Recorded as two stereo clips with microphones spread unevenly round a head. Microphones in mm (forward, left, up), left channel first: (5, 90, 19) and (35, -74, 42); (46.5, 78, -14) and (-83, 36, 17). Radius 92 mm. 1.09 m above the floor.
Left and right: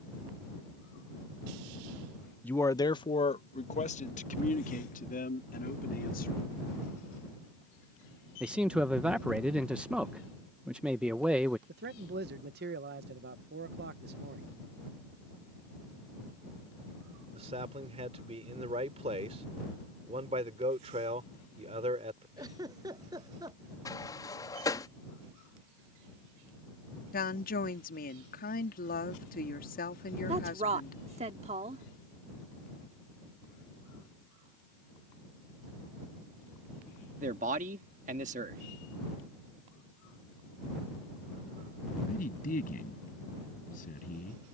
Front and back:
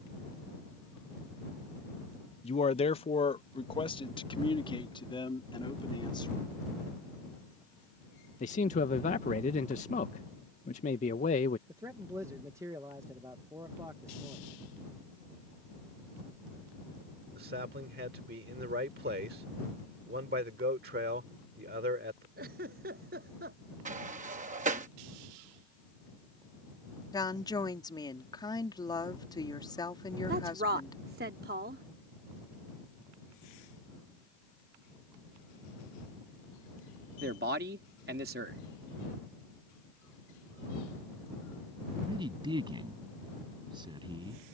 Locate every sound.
2.4 s a man speaking: 25° left; by 6.3 s 75° left
8.4 s a man speaking: 5° left
11.7 s a man speaking: 85° right
17.4 s a man speaking: 135° right
22.4 s a giggle: 150° right
23.9 s a sliding door: 170° left
27.1 s a woman speaking: 75° left
30.3 s a woman speaking: 135° right
37.2 s a man speaking: 130° right
42.1 s a man speaking: 145° left